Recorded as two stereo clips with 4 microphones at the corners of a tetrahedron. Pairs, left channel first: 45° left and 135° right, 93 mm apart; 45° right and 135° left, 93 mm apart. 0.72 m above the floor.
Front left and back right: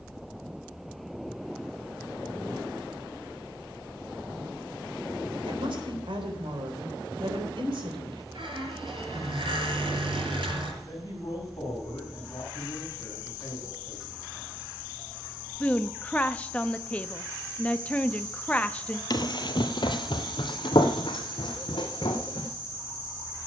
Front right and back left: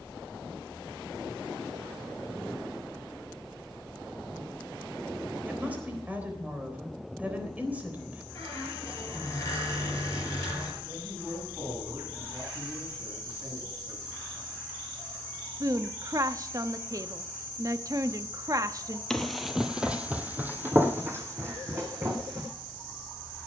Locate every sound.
5.5 s a woman speaking: 150° right, 3.5 m
8.3 s a squeak: 105° right, 6 m
10.8 s a man speaking: 85° left, 5 m
15.6 s a woman speaking: 115° left, 0.6 m
19.1 s running footsteps: 35° left, 1.0 m; by 22.5 s 75° left, 3 m